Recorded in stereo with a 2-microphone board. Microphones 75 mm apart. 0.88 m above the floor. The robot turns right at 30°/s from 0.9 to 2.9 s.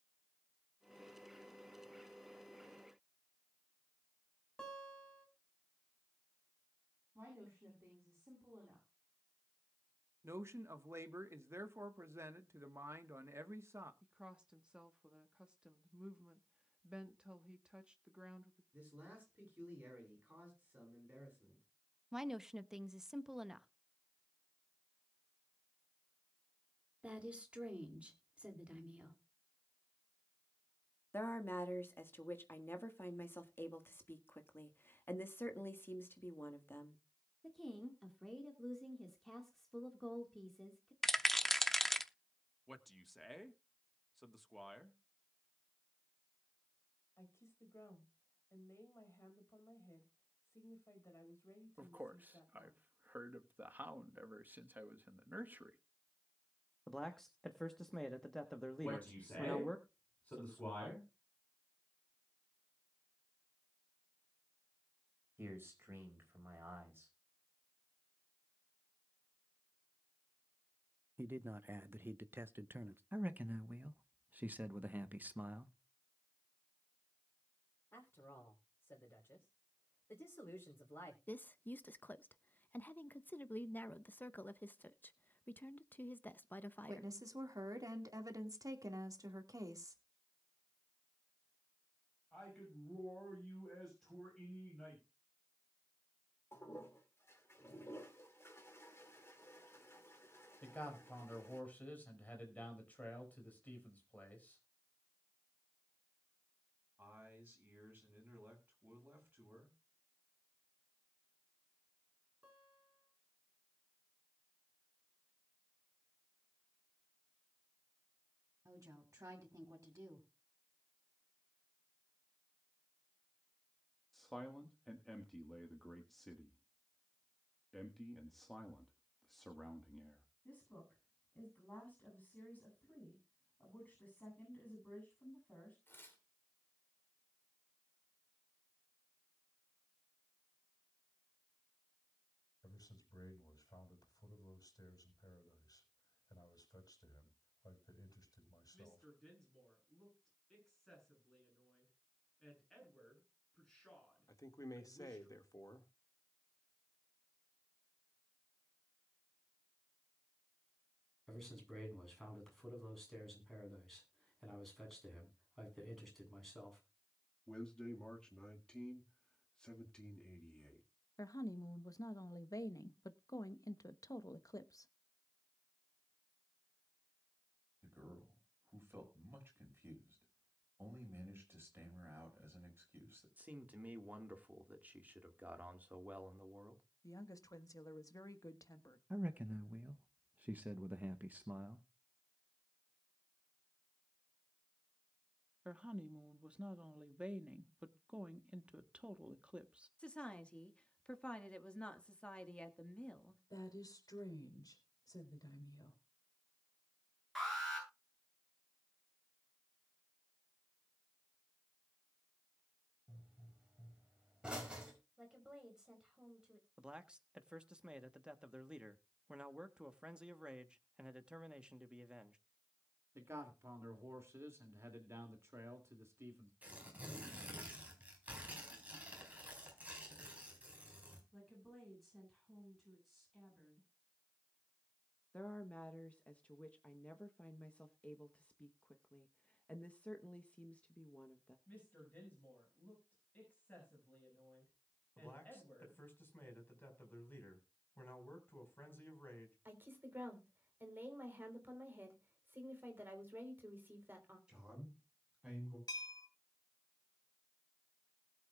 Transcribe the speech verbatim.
Notion of labor is therefore presented to the mind on every side. He crossed himself with an accustomed movement, bent till he touched the ground with it. This last peculiarity caused some embarrassment. My notion of things is simple enough. That is strange, said the daimyo. There are matters as to which I never find myself able to speak quickly, and this certainly seems to be one of them. The king, afraid of losing his casks full of gold pieces... What do you say? Said the squire. I kissed the ground, and laying my hand upon my head, signified that I was ready to... Of course, I've heard of the hound ever since I was in the nursery. The blacks, at first dismayed at the death of their leader... What do you say? Work... Said the squire. Tears streamed from my eyes. He did not add that he detested turnips. I reckon I will, she said with a happy smile. After all, said the Duchess, the disillusions of life... This Eustace closed, and having considerably narrowed the circle of his search, returned to his desk by the fire. Witnesses were heard and evidence taken as to her case. I could roar you as twere any night. They got upon their horses and headed down the trail to the Stevens place. Eyes, ears, and intellect were left to her. Ojo tried to think what to do. Silent and empty lay the great city. Empty and silent the surrounding air. This book is the last of a series of three, of which the second is abridged from the first. Ever since Braden was found at the foot of those stairs in paradise, and I was fetched to him, I've been interested myself. Mister Dinsmore looked excessively annoyed, and Edward pshawed. I think we may say, therefore, ever since Braden was found at the foot of those stairs in paradise, and I was fetched to him, I've been interested myself. Wednesday, March nineteenth, seventeen eighty-eight. Her honeymoon was not only waning, but going into a total eclipse. The girl, who felt much confused, only managed to stammer out as an excuse. It seemed to me wonderful that she should have got on so well in the world. The youngest twin sailor was very good-tempered. I reckon I will, she said with a happy smile. Her honeymoon was not only waning, but going into a total eclipse. Society, provided it was not society at the mill. That is strange, said the daimyo. Like a blade sent home to its... The blacks, at first dismayed at the death of their leader, were now worked to a frenzy of rage and a determination to be avenged. They got upon their horses and headed down the trail to the Stevens. Like a blade sent home to its scabbard. There are matters as to which I never find myself able to speak quickly, and this certainly seems to be one of them. Mister Dinsmore looked excessively annoyed. The blacks, Edward, at first dismayed at the death of their leader, were now worked to a frenzy of rage. I kissed the ground, and laying my hand upon my head, signified that I was ready to receive that honor. John, I am going...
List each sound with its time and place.
4.6 s a guitar: 10° left (ahead or behind), 5.5 m
7.2 s a woman speaking: 30° right (ahead or behind), 7.5 m
10.2 s a man speaking: 40° right (ahead or behind), 1.1 m
14.0 s a woman speaking: 15° right (ahead or behind), 1.2 m
18.7 s a man speaking: 25° right (ahead or behind), 9.5 m
22.1 s a woman speaking: 5° right (ahead or behind), 0.8 m
27.0 s a woman speaking: 20° right (ahead or behind), 2.5 m
31.1 s a woman speaking: 35° left (ahead or behind), 1.5 m
37.4 s a woman speaking: 5° left (ahead or behind), 1.8 m
41.0 s a rattle: 5° left (ahead or behind), 0.6 m
42.7 s a man speaking: centre (ahead or behind), 1.2 m
47.2 s a woman speaking: 40° left (ahead or behind), 4.5 m
51.8 s a man speaking: 25° right (ahead or behind), 1.1 m
56.9 s a man speaking: 5° left (ahead or behind), 1.1 m
58.8 s a man speaking: 20° left (ahead or behind), 8 m
65.4 s a man speaking: 35° right (ahead or behind), 5 m
71.2 s a man speaking: 35° right (ahead or behind), 0.5 m
73.1 s a man speaking: 25° right (ahead or behind), 0.8 m
77.9 s a man speaking: 45° left (ahead or behind), 3 m
81.3 s a woman speaking: 25° left (ahead or behind), 0.6 m
86.9 s a woman speaking: 60° right (ahead or behind), 1.9 m
92.3 s a man speaking: 5° left (ahead or behind), 6 m
96.5 s a toilet flushing: 40° left (ahead or behind), 2.5 m
100.6 s a man speaking: 25° left (ahead or behind), 5 m
107.0 s a man speaking: 25° right (ahead or behind), 6.5 m
112.4 s a guitar: 20° right (ahead or behind), 5 m
118.7 s a woman speaking: 50° right (ahead or behind), 3.5 m
124.1 s a man speaking: 5° left (ahead or behind), 1.4 m
130.4 s a woman speaking: 20° left (ahead or behind), 8 m
135.9 s tearing paper: 35° left (ahead or behind), 3 m
142.6 s a man speaking: 65° left (ahead or behind), 5.5 m
148.7 s a woman speaking: 5° left (ahead or behind), 8 m
154.3 s a man speaking: 55° left (ahead or behind), 1.6 m
161.3 s a man speaking: 5° left (ahead or behind), 8 m
167.5 s a man speaking: 15° left (ahead or behind), 1.7 m
171.2 s a woman speaking: 55° left (ahead or behind), 0.8 m
177.8 s a man speaking: 35° right (ahead or behind), 5 m
183.4 s a man speaking: 25° right (ahead or behind), 1.8 m
187.0 s a woman speaking: 55° left (ahead or behind), 1.2 m
189.1 s a man speaking: 25° right (ahead or behind), 0.7 m
195.7 s a woman speaking: 15° right (ahead or behind), 1.1 m
200.0 s a woman speaking: 15° left (ahead or behind), 1.5 m
203.5 s a woman speaking: 65° left (ahead or behind), 4 m
207.3 s an alarm: centre (ahead or behind), 8.5 m
213.1 s a pop: 15° right (ahead or behind), 5 m
215.2 s a woman speaking: 10° right (ahead or behind), 5 m
216.8 s a man speaking: 15° right (ahead or behind), 1.1 m
223.2 s a man speaking: 40° right (ahead or behind), 2 m
226.6 s tearing paper: 25° right (ahead or behind), 4 m
231.3 s a woman speaking: centre (ahead or behind), 7.5 m
235.3 s a woman speaking: 20° left (ahead or behind), 0.9 m
241.7 s a woman speaking: 25° left (ahead or behind), 6 m
245.2 s a man speaking: 30° left (ahead or behind), 5 m
249.7 s a woman speaking: 30° right (ahead or behind), 3.5 m
254.5 s a man speaking: 15° right (ahead or behind), 8.5 m
255.9 s a bell: 75° left (ahead or behind), 2.5 m